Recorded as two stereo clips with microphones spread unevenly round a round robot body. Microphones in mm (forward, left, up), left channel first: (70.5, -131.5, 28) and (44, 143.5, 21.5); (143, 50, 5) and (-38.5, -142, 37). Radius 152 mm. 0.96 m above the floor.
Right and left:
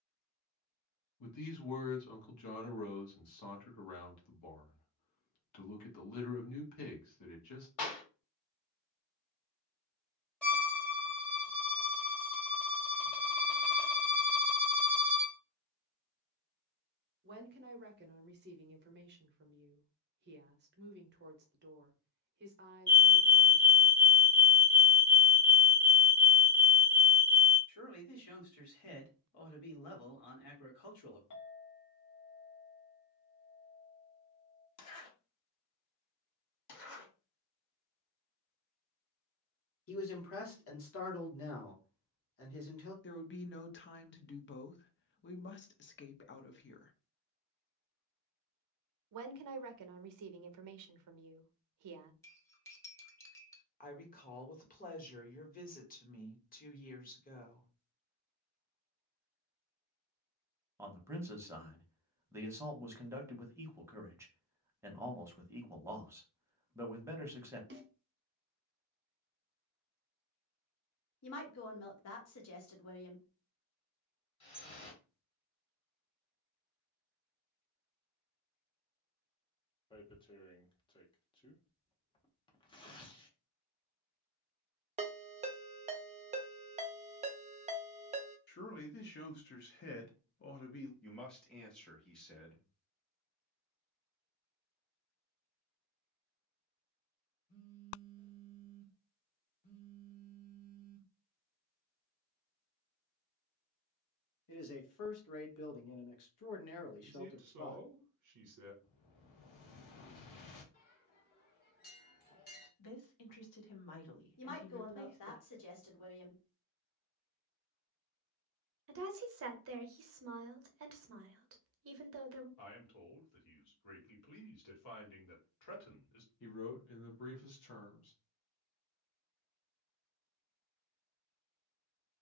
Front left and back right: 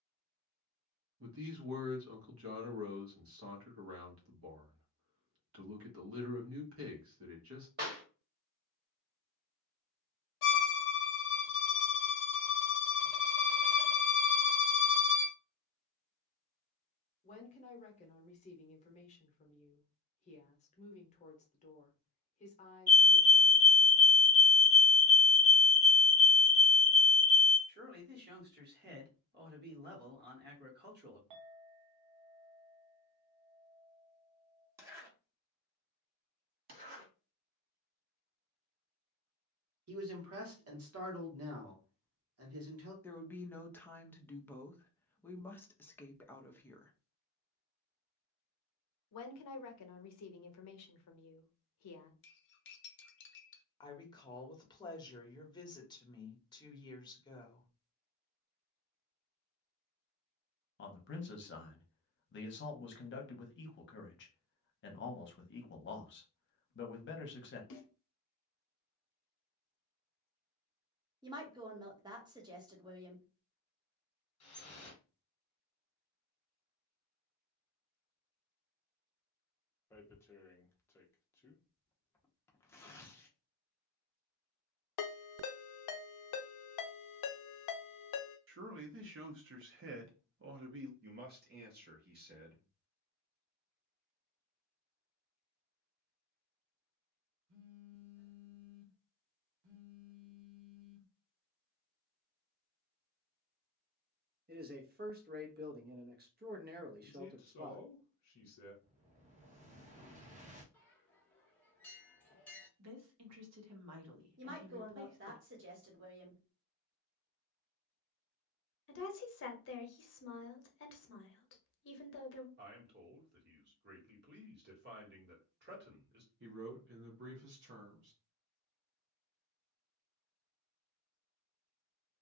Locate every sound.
1.2 s a man speaking: 95° right, 1.1 m
7.8 s a clap: 80° right, 1.6 m
10.4 s a violin: straight ahead, 0.9 m
17.2 s a woman speaking: 80° left, 0.8 m
22.9 s a fire alarm: 170° right, 1.3 m
27.7 s a man speaking: 80° right, 1.5 m
31.3 s a clink: 135° right, 0.9 m
34.8 s a zipper: 55° right, 1.1 m
36.7 s a zipper: 110° right, 1.5 m
39.9 s a man speaking: 115° right, 1.2 m
43.0 s a woman speaking: 35° right, 0.7 m
49.1 s a woman speaking: 75° left, 0.7 m
52.2 s cutlery clinking: 5° right, 0.7 m
53.8 s a woman speaking: 25° right, 1.1 m
60.8 s a man speaking: 15° left, 0.9 m
67.7 s a snare drum: 50° left, 0.7 m
71.2 s a woman speaking: 55° right, 1.1 m
74.4 s dripping: 20° right, 1.5 m
79.9 s tearing paper: 20° right, 0.8 m
85.0 s a ringtone: 25° left, 0.6 m
88.5 s a man speaking: 115° right, 0.6 m
91.0 s a man speaking: 170° right, 1.0 m
97.5 s a phone buzzing: 140° right, 0.7 m
104.5 s a man speaking: 75° right, 1.0 m
107.0 s a man speaking: 95° left, 0.8 m
108.8 s an explosion: 70° right, 0.8 m
110.7 s a bell: 30° right, 1.1 m
112.8 s a woman speaking: 105° right, 1.1 m
114.4 s a woman speaking: 85° right, 1.4 m
118.9 s a woman speaking: 70° left, 0.8 m
122.6 s a man speaking: 80° right, 1.5 m
126.4 s a man speaking: 105° right, 0.9 m